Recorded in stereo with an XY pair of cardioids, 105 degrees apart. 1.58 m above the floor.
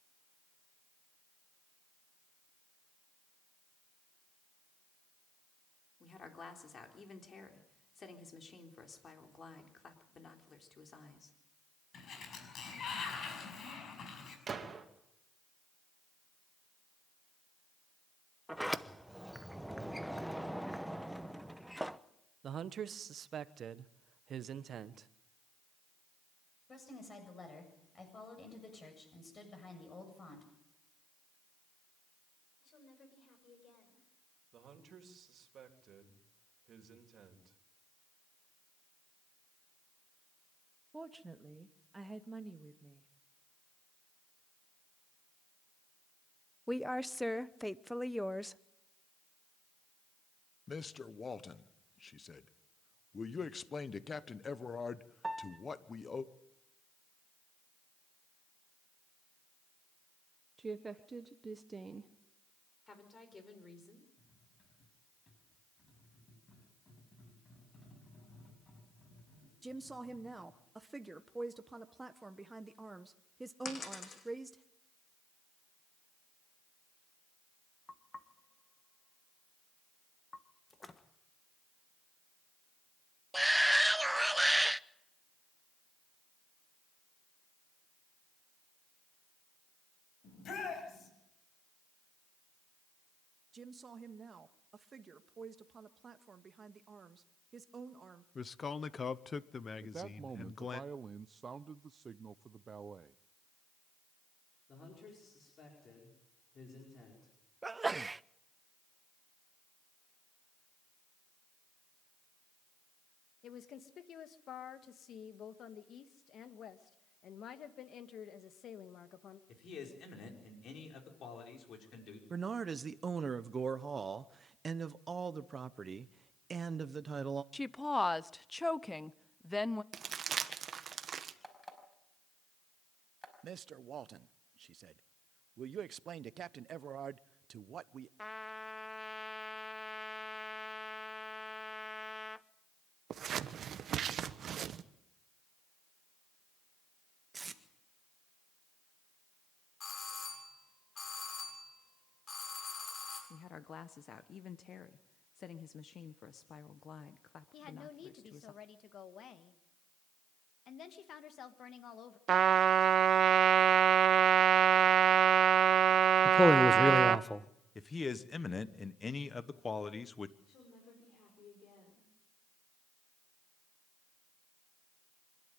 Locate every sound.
6.0 s a woman speaking: 40° left, 3.5 m
11.9 s a sliding door: 55° left, 6 m
14.5 s a gunshot: 35° right, 2.5 m
18.5 s a sliding door: straight ahead, 0.8 m
22.4 s a man speaking: 55° right, 1.1 m
26.7 s a woman speaking: 35° left, 7.5 m
32.6 s a woman speaking: 55° left, 7 m
34.5 s a man speaking: 55° right, 3 m
40.9 s a woman speaking: 15° right, 1.9 m
46.7 s a woman speaking: 5° left, 0.8 m
50.7 s a man speaking: 35° left, 1.1 m
55.2 s a piano: 10° right, 1.6 m
60.6 s a woman speaking: 25° right, 1.1 m
62.9 s a woman speaking: 30° left, 5 m
64.2 s cutlery clinking: 35° left, 8 m
69.6 s a woman speaking: 15° right, 1.2 m
73.7 s a dropped coin: 50° left, 6.5 m
77.9 s knocking: 25° left, 1.4 m
80.7 s a splash: 20° left, 1.8 m
83.3 s a shout: 5° right, 0.7 m
90.2 s a shout: 65° left, 9.5 m
93.5 s a woman speaking: 40° right, 1.6 m
98.3 s a man speaking: 35° left, 0.8 m
99.8 s a man speaking: 35° right, 0.6 m
104.7 s a man speaking: 50° left, 5 m
107.6 s a sneeze: 20° right, 0.5 m
113.4 s a woman speaking: 60° left, 1.8 m
119.5 s a man speaking: 65° left, 5 m
122.3 s a man speaking: 35° right, 0.9 m
127.5 s a woman speaking: 15° left, 0.6 m
129.9 s crumpling: 50° right, 1.5 m
131.4 s an alarm clock: 5° left, 5.5 m
133.4 s a man speaking: 55° right, 0.6 m
138.2 s a trumpet: 10° left, 0.6 m
143.1 s scissors: 60° right, 1.0 m
147.3 s tape being pulled: 30° right, 1.7 m
149.8 s a doorbell: 45° left, 8 m
153.3 s a woman speaking: 55° left, 1.0 m
157.5 s a woman speaking: 60° left, 1.9 m
162.3 s a trumpet: 55° right, 0.8 m
166.2 s a man speaking: 5° left, 1.0 m
167.8 s a man speaking: 30° left, 1.1 m
170.4 s a woman speaking: 65° left, 5.5 m